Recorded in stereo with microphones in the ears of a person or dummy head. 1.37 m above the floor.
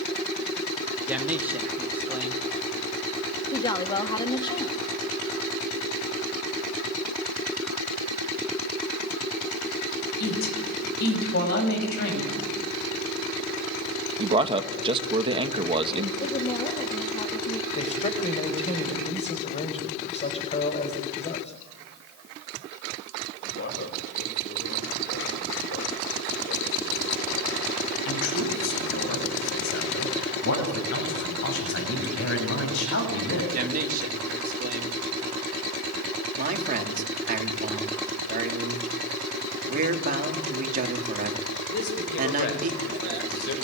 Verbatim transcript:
Damnation, he exclaimed. We jolly well had him a chance. Eat, eat while I make drink. He brought up just where the anchor was in... They strictly maintained the police's arrangement of such apparel as they possessed. In truth, one of the countless precautions I need to bear in mind shall be met. Damnation, he exclaimed. My friends, I replied, very moved. We're bound to each other forever. And I speak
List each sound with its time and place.
1.1 s a man speaking: 15° right (ahead or behind), 1.8 m
3.5 s a woman speaking: 20° left (ahead or behind), 2.0 m
10.2 s a woman speaking: 65° left (ahead or behind), 8.5 m
14.2 s a man speaking: 25° right (ahead or behind), 1.4 m
16.2 s a woman speaking: 25° left (ahead or behind), 3 m
17.8 s a man speaking: 35° left (ahead or behind), 5.5 m
23.4 s a man speaking: 60° left (ahead or behind), 8 m
28.1 s a man speaking: 75° left (ahead or behind), 8.5 m
33.5 s a man speaking: 50° right (ahead or behind), 3.5 m
36.4 s a man speaking: 45° right (ahead or behind), 3.5 m
41.7 s a man speaking: 70° left (ahead or behind), 7 m